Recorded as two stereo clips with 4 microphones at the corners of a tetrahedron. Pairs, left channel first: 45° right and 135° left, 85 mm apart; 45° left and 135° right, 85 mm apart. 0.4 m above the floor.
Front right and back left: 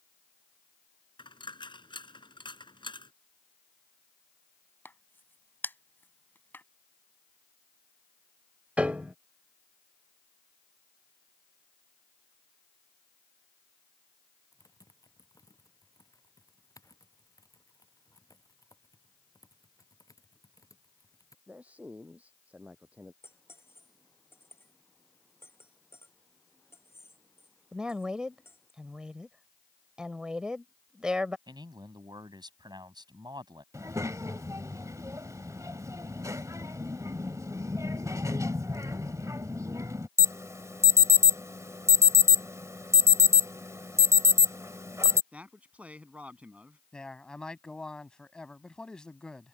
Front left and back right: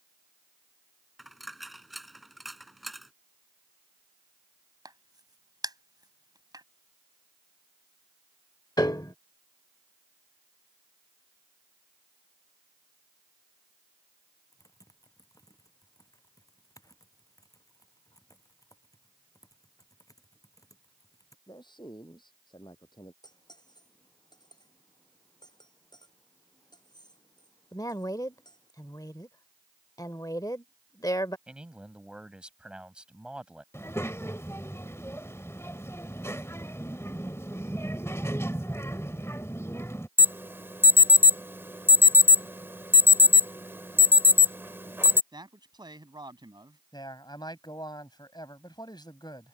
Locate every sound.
1.2 s a dropped coin: 45° right
4.8 s a crack: 110° right
8.8 s a piano: 65° left
14.5 s typing on a keyboard: straight ahead
21.5 s a man speaking: 65° left
23.2 s cutlery clinking: 15° left
27.7 s a woman speaking: 60° left
31.5 s a man speaking: 150° left
33.7 s a child speaking: 95° left
40.2 s an alarm: 175° left
45.3 s a man speaking: 150° right
46.9 s a man speaking: 35° left